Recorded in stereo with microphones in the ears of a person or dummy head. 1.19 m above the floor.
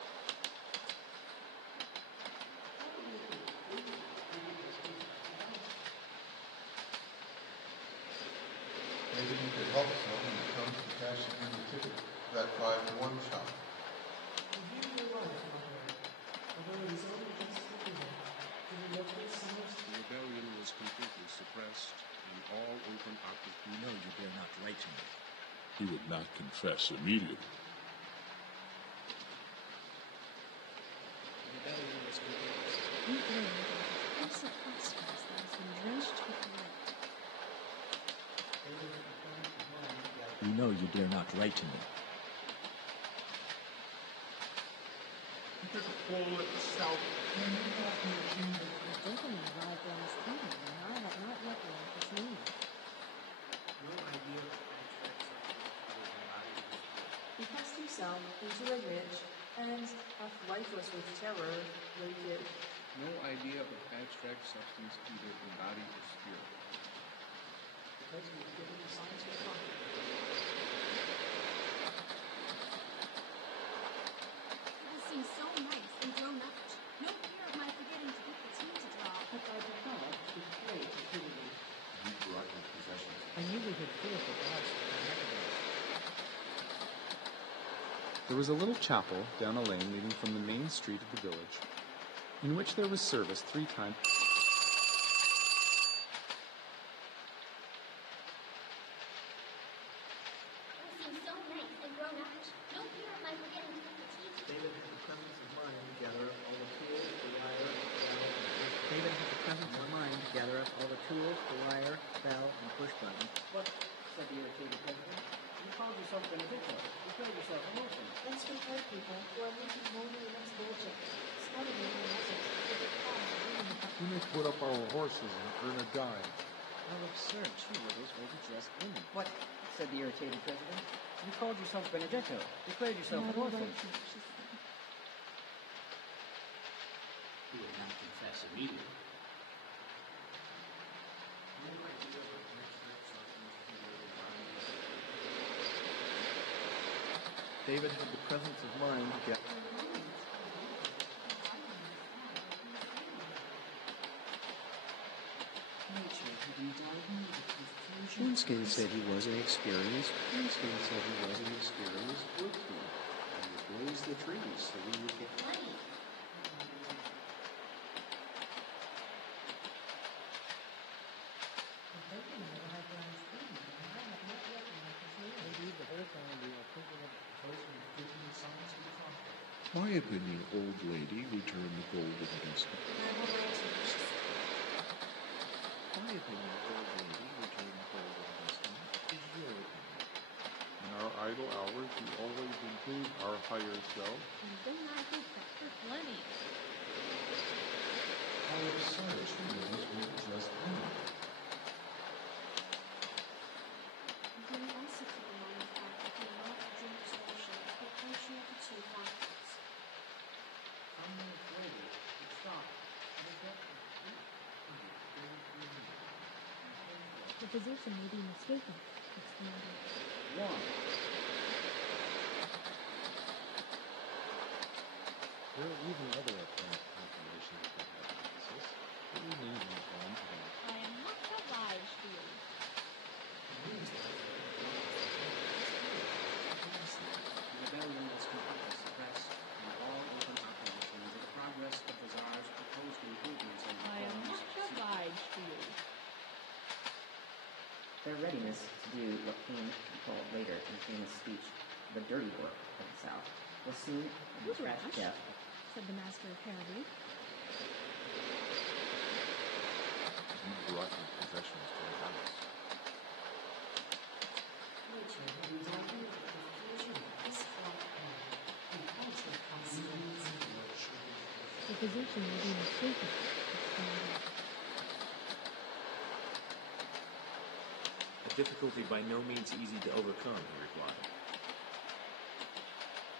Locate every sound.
2.8 s a man speaking: 80° right, 9.5 m; by 5.7 s 65° right (ahead or behind), 8.5 m
9.1 s a man speaking: 15° right (ahead or behind), 6 m
14.6 s a woman speaking: 55° right (ahead or behind), 5 m
19.9 s a man speaking: 55° right (ahead or behind), 0.9 m
23.6 s a man speaking: 60° right (ahead or behind), 0.8 m
25.8 s a man speaking: 35° left (ahead or behind), 0.8 m
31.4 s a man speaking: 55° left (ahead or behind), 1.4 m
33.1 s a woman speaking: 45° right (ahead or behind), 1.4 m
38.6 s a man speaking: 25° right (ahead or behind), 6.5 m
40.4 s a man speaking: 70° left (ahead or behind), 0.5 m
45.6 s a man speaking: 15° right (ahead or behind), 2.5 m
47.3 s a woman speaking: 45° right (ahead or behind), 7 m
48.9 s a woman speaking: 20° left (ahead or behind), 1.2 m
53.8 s a man speaking: 85° right, 3 m
57.4 s a woman speaking: 10° left (ahead or behind), 3.5 m
62.9 s a man speaking: 50° left (ahead or behind), 1.7 m
68.0 s a man speaking: centre (ahead or behind), 4 m
74.8 s a woman speaking: 85° right, 1.7 m
79.3 s a woman speaking: 35° right (ahead or behind), 2.5 m
81.9 s a man speaking: 45° right (ahead or behind), 2.5 m
83.4 s a man speaking: centre (ahead or behind), 1.1 m
88.3 s a man speaking: 20° right (ahead or behind), 0.5 m
94.0 s a phone ringing: 40° right (ahead or behind), 0.6 m
100.7 s a woman speaking: centre (ahead or behind), 6.5 m
104.5 s a man speaking: 70° left (ahead or behind), 2 m
108.9 s a man speaking: 60° right (ahead or behind), 1.1 m
113.5 s a man speaking: 40° right (ahead or behind), 3 m
118.2 s a woman speaking: 15° right (ahead or behind), 3.5 m
124.0 s a man speaking: 20° left (ahead or behind), 1.1 m
126.9 s a man speaking: 35° right (ahead or behind), 1.1 m
129.1 s a man speaking: 15° left (ahead or behind), 1.5 m
133.1 s a woman speaking: 30° right (ahead or behind), 1.5 m
137.5 s a man speaking: 85° right, 2.5 m
141.5 s a man speaking: 85° right, 8.5 m
147.7 s a man speaking: 40° left (ahead or behind), 0.8 m
149.5 s a woman speaking: 55° right (ahead or behind), 9.5 m
155.9 s a woman speaking: 80° right, 2.5 m
158.2 s a man speaking: 50° left (ahead or behind), 0.6 m
160.3 s a man speaking: 5° right (ahead or behind), 2.5 m
165.4 s a woman speaking: 65° right (ahead or behind), 7 m
171.9 s a woman speaking: 5° right (ahead or behind), 4.5 m
175.4 s a man speaking: 40° left (ahead or behind), 1.1 m
177.3 s a man speaking: 60° right (ahead or behind), 6 m
179.7 s a man speaking: 45° left (ahead or behind), 1.0 m
182.9 s a woman speaking: 55° right (ahead or behind), 6.5 m
185.9 s a man speaking: 45° right (ahead or behind), 1.3 m
190.8 s a man speaking: 10° right (ahead or behind), 0.9 m
194.4 s a woman speaking: 60° right (ahead or behind), 0.8 m
195.8 s a woman speaking: centre (ahead or behind), 1.7 m
198.5 s a man speaking: 35° right (ahead or behind), 6 m
204.3 s a woman speaking: 25° right (ahead or behind), 3.5 m
210.9 s a man speaking: 65° right (ahead or behind), 3 m
217.4 s a woman speaking: 70° left (ahead or behind), 0.6 m
220.3 s a man speaking: 5° right (ahead or behind), 2.5 m
225.6 s a man speaking: 30° right (ahead or behind), 0.8 m
230.6 s a woman speaking: 25° left (ahead or behind), 0.9 m
233.5 s a man speaking: 60° right (ahead or behind), 4.5 m
237.5 s a man speaking: 65° right (ahead or behind), 1.9 m
243.8 s a woman speaking: 35° right (ahead or behind), 0.8 m
248.1 s a man speaking: 50° right (ahead or behind), 1.5 m
254.3 s a woman speaking: 15° left (ahead or behind), 0.7 m
260.3 s a man speaking: centre (ahead or behind), 1.3 m
264.9 s a woman speaking: 60° right (ahead or behind), 5.5 m
269.6 s a man speaking: 80° right, 8 m
271.7 s a woman speaking: 40° left (ahead or behind), 0.7 m
278.2 s a man speaking: 80° right, 1.3 m